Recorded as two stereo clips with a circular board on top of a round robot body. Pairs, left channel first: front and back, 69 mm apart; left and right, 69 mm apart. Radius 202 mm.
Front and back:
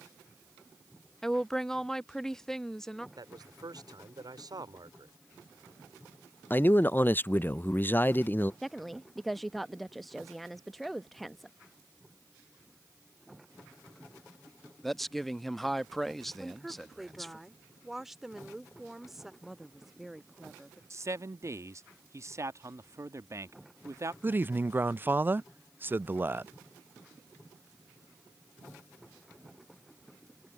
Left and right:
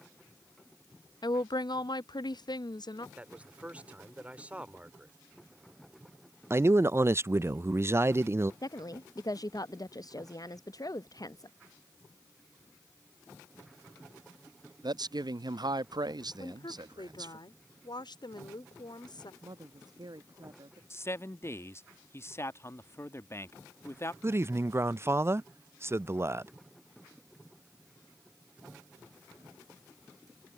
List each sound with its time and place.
1.2 s a woman speaking: 85° left
3.2 s a man speaking: 160° right
6.5 s a man speaking: 50° right
8.6 s a woman speaking: 90° left
14.8 s a man speaking: 85° right
16.4 s a woman speaking: 95° left
19.4 s a woman speaking: 90° right
20.9 s a man speaking: 140° left
24.2 s a man speaking: 130° right